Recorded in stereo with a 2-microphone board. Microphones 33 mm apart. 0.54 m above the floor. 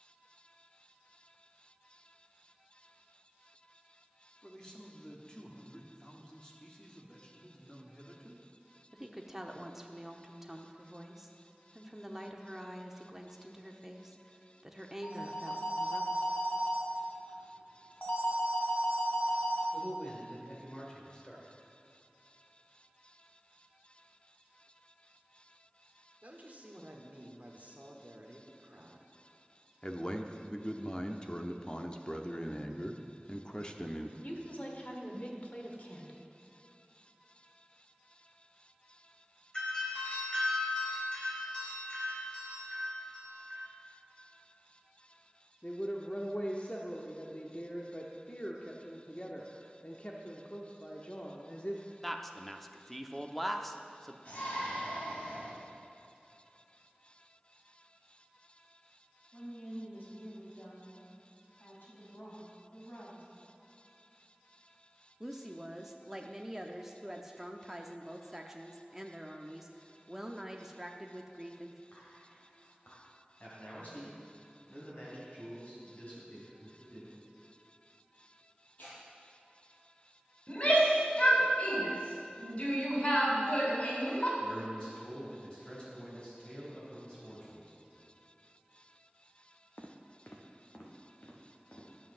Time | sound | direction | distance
4.4 | a man speaking | 25° left (ahead or behind) | 1.3 m
8.9 | a woman speaking | 10° right (ahead or behind) | 1.0 m
15.0 | a phone ringing | 65° left (ahead or behind) | 3 m
19.7 | a man speaking | 25° left (ahead or behind) | 2 m
26.2 | a man speaking | 50° right (ahead or behind) | 1.3 m
29.8 | a man speaking | 25° left (ahead or behind) | 0.8 m
34.2 | a woman speaking | 45° left (ahead or behind) | 1.7 m
39.5 | a doorbell | 25° left (ahead or behind) | 4 m
45.6 | a woman speaking | 40° left (ahead or behind) | 0.8 m
52.0 | a man speaking | 5° left (ahead or behind) | 0.7 m
54.2 | a shout | 55° left (ahead or behind) | 4 m
59.3 | a woman speaking | 70° left (ahead or behind) | 3.5 m
65.2 | a woman speaking | 10° right (ahead or behind) | 0.6 m
71.9 | whispering | 65° left (ahead or behind) | 2.5 m
73.4 | a man speaking | 45° left (ahead or behind) | 3.5 m
78.8 | tearing paper | 60° left (ahead or behind) | 4 m
80.5 | a shout | 45° left (ahead or behind) | 4 m
84.4 | a man speaking | 30° left (ahead or behind) | 4 m
89.8 | footsteps | 70° left (ahead or behind) | 1.5 m